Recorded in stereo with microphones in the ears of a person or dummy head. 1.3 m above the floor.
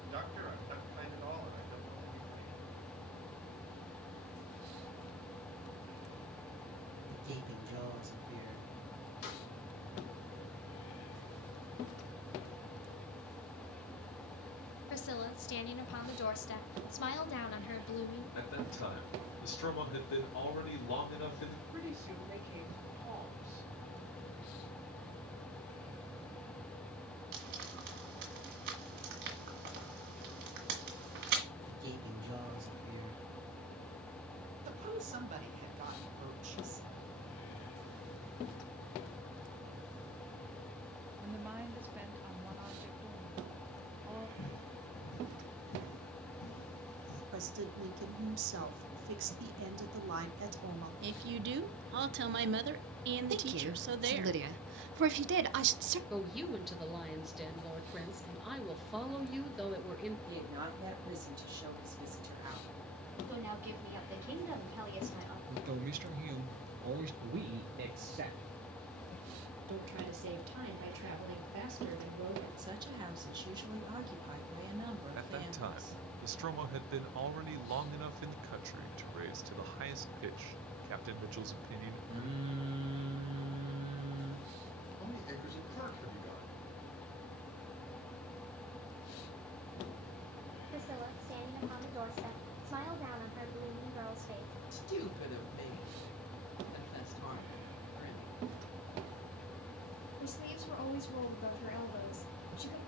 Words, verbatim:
conductor, I'm not playing at all, and I don't want to be playing. Gaping jaws appear. Priscilla, standing upon the doorstep, smiled down on her blooming. At that time, the Nostromo had been already long enough in. Pretty soon they came to the palms. Gaping jaws appeared. Suppose somebody had gotten roaches. When the mind is bent on one object only, all President Lincoln himself fixed the end of the line at Oma. If you do, I'll tell my mother and the Thank teacher, you, so there. Lydia. For if you did, I should certainly go you into the lion's den, Lord Prince, and I will follow you, though it were in. He had not yet risen to show his visitor out. Go now, give me up the kingdom, Peleus, my uncle. Though Mister Hume, or Mister We accept. Don't try to save time by traveling faster than road. Such a house is usually occupied by a number of At families. That time, the Nostromo had been already long enough in the country to raise to the highest pitch Captain Mitchell's opinion. Mm. How many acres of park have you got? Priscilla, standing upon the doorstep, smiled down on her blooming girl's face. Stupid of me, confessed Harmon, grinning. Her sleeves were always rolled above her elbows. She could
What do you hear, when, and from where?
0.1 s a man speaking: 25° right (ahead or behind), 4.5 m
7.1 s a man speaking: 60° right (ahead or behind), 4 m
9.2 s a pop: 55° left (ahead or behind), 2.5 m
14.9 s a woman speaking: 65° left (ahead or behind), 1.1 m
18.3 s a man speaking: 80° left, 2.5 m
21.7 s a woman speaking: 15° right (ahead or behind), 3 m
27.3 s frying: 50° right (ahead or behind), 1.8 m
31.6 s a man speaking: 20° right (ahead or behind), 3 m
34.6 s a woman speaking: 35° right (ahead or behind), 1.4 m
41.2 s a woman speaking: 5° right (ahead or behind), 0.5 m
44.4 s footsteps: 65° left (ahead or behind), 3 m; by 47.2 s 60° left (ahead or behind), 3 m
47.3 s a woman speaking: 65° right (ahead or behind), 1.3 m
51.0 s a woman speaking: 55° right (ahead or behind), 0.6 m
53.3 s a woman speaking: 60° right (ahead or behind), 0.7 m
56.1 s a woman speaking: 5° right (ahead or behind), 1.0 m
60.3 s a woman speaking: 20° right (ahead or behind), 2.5 m
63.3 s a woman speaking: 10° right (ahead or behind), 3.5 m
65.5 s a man speaking: 50° right (ahead or behind), 1.0 m
67.2 s a man speaking: 45° right (ahead or behind), 1.1 m
69.7 s a woman speaking: 75° right (ahead or behind), 1.4 m
72.6 s a woman speaking: 25° right (ahead or behind), 1.0 m
75.2 s a man speaking: 65° right (ahead or behind), 0.6 m
82.1 s singing: 25° right (ahead or behind), 1.6 m
85.0 s a man speaking: 20° left (ahead or behind), 3 m
90.7 s a woman speaking: 15° right (ahead or behind), 0.8 m
94.7 s a woman speaking: 75° left (ahead or behind), 1.2 m
100.2 s a woman speaking: 50° left (ahead or behind), 1.8 m